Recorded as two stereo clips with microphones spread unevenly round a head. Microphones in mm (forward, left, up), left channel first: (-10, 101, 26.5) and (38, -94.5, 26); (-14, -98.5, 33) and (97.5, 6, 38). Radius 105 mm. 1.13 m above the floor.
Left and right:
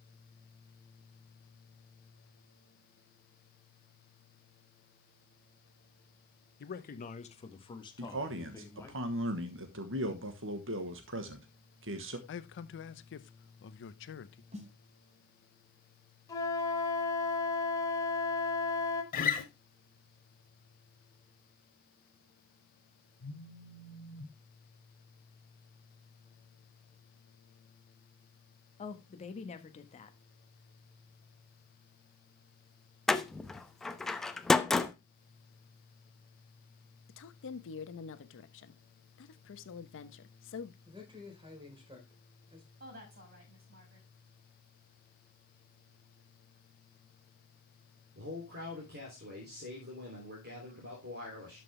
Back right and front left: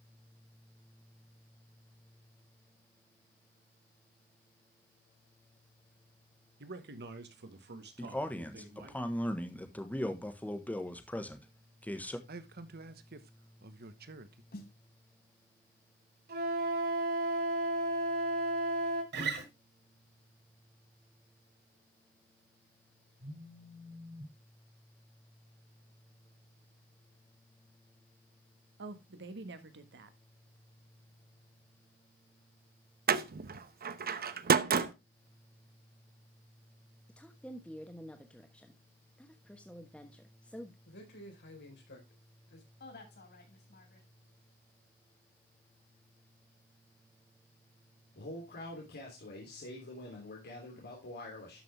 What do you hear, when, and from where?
6.6 s a man speaking: 65° left, 1.3 m; by 9.0 s 25° left, 3 m
8.0 s a man speaking: 55° right, 1.3 m
12.3 s a man speaking: 75° left, 1.0 m
14.5 s a snare drum: 130° right, 1.5 m
16.3 s a flute: 30° left, 2 m
19.1 s a guitar: 55° left, 1.5 m
23.2 s a phone buzzing: 95° left, 2.5 m
28.8 s a woman speaking: 45° left, 1.5 m
33.1 s a door slam: 15° left, 0.8 m
37.1 s a woman speaking: 140° left, 1.1 m
40.9 s a man speaking: 145° right, 4 m
42.8 s a woman speaking: 125° right, 6.5 m
48.1 s a man speaking: 120° right, 3 m